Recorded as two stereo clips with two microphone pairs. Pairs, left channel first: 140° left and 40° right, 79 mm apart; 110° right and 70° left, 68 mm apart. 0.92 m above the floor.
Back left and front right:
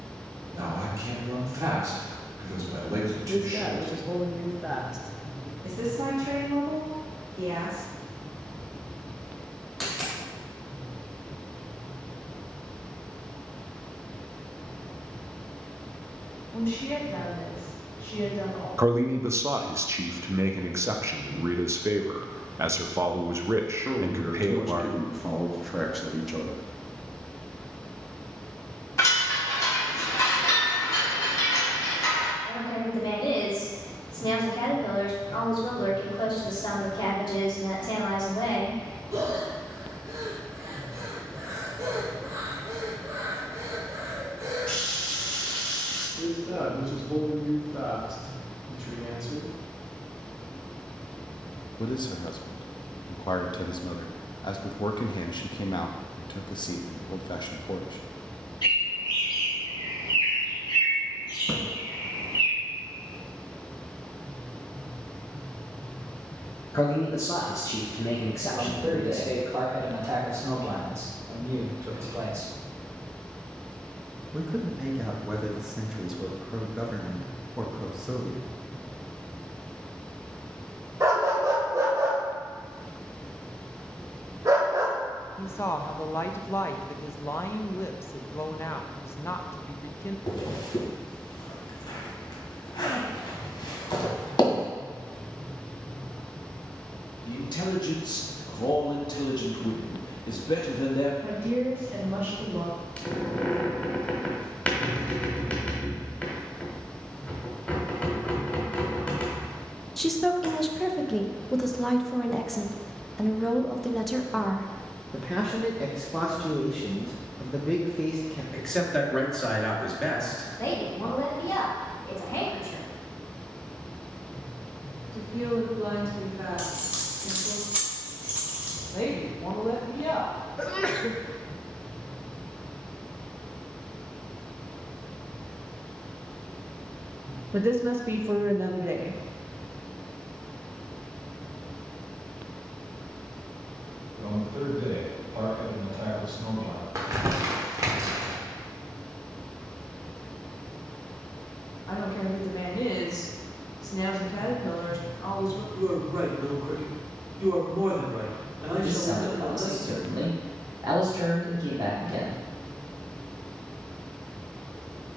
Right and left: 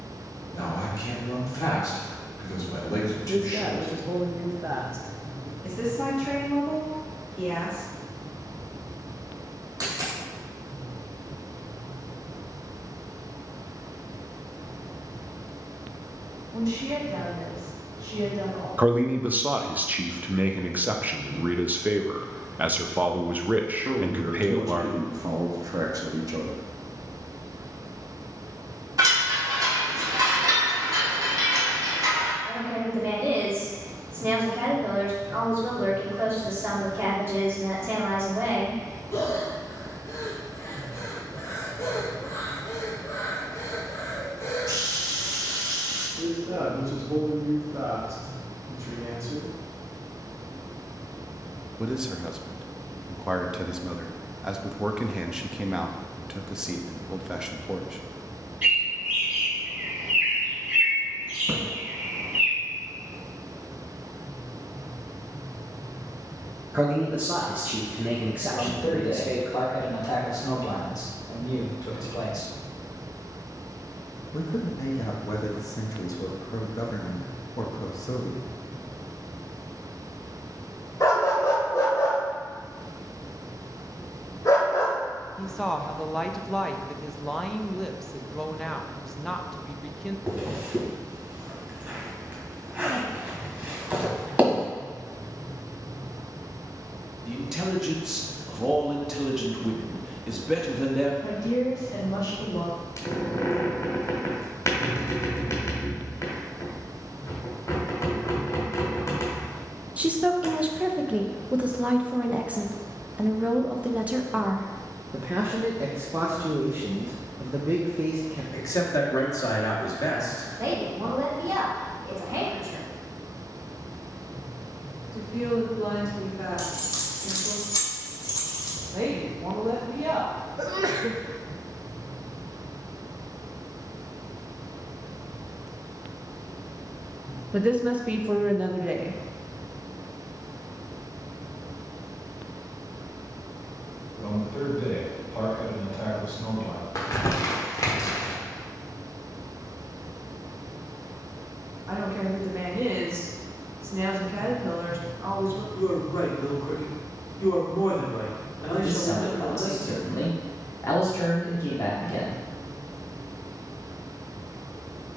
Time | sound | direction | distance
0.5 | a man speaking | 85° right | 2.5 m
3.3 | a man speaking | 40° left | 0.9 m
5.6 | a woman speaking | 35° right | 1.7 m
9.8 | a dropped coin | 55° left | 1.9 m
16.5 | a woman speaking | 80° left | 1.9 m
18.8 | a man speaking | 10° left | 0.6 m
23.9 | a man speaking | 50° left | 1.0 m
29.0 | a chime | 90° left | 1.8 m
32.5 | a woman speaking | 125° left | 2 m
39.1 | breathing | 80° right | 1.2 m
44.7 | a running tap | 65° left | 1.6 m
46.2 | a man speaking | 40° left | 1.6 m
51.8 | a man speaking | 150° left | 0.6 m
58.6 | a bird | 135° left | 2.5 m
61.5 | a thud | 65° left | 0.9 m
66.7 | a man speaking | 125° left | 0.8 m
68.5 | a man speaking | 95° right | 2.5 m
74.3 | a man speaking | 125° right | 0.9 m
81.0 | a dog barking | 80° right | 1.4 m
85.4 | a woman speaking | 170° left | 0.5 m
90.3 | a zipper | 135° left | 1.6 m
97.2 | a man speaking | 155° left | 1.0 m
101.2 | a woman speaking | 105° right | 1.3 m
103.0 | a squeak | 145° right | 1.6 m
110.0 | a woman speaking | 60° left | 0.6 m
115.1 | a man speaking | 60° left | 0.7 m
118.5 | a man speaking | 135° right | 1.4 m
120.6 | a woman speaking | 95° left | 1.6 m
125.1 | a woman speaking | 90° right | 3 m
126.6 | keys jangling | 110° right | 1.3 m
128.9 | a woman speaking | 95° left | 0.9 m
130.6 | a sneeze | 65° left | 0.7 m
137.5 | a woman speaking | 5° left | 0.7 m
144.2 | a man speaking | 50° right | 3 m
146.9 | crumpling | 85° right | 1.1 m
151.9 | a woman speaking | 115° left | 1.2 m
155.7 | a man speaking | 95° right | 2.5 m
158.8 | a man speaking | 70° right | 2 m